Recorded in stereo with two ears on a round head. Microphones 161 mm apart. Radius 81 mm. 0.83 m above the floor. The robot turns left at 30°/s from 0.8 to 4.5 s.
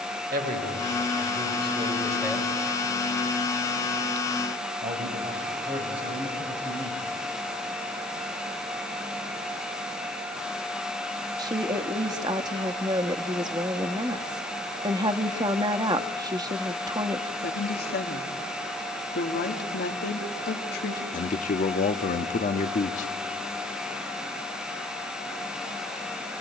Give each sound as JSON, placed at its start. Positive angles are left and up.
{"t": 0.3, "sound": "a man speaking", "azimuth_deg": -125, "distance_m": 3.0}
{"t": 4.8, "sound": "a man speaking", "side_deg": -35, "distance_m": 4.5}
{"t": 11.4, "sound": "a woman speaking", "side_deg": -20, "distance_m": 1.0}
{"t": 17.4, "sound": "a woman speaking", "side_deg": 60, "distance_m": 1.6}
{"t": 21.1, "sound": "a man speaking", "side_deg": 45, "distance_m": 1.1}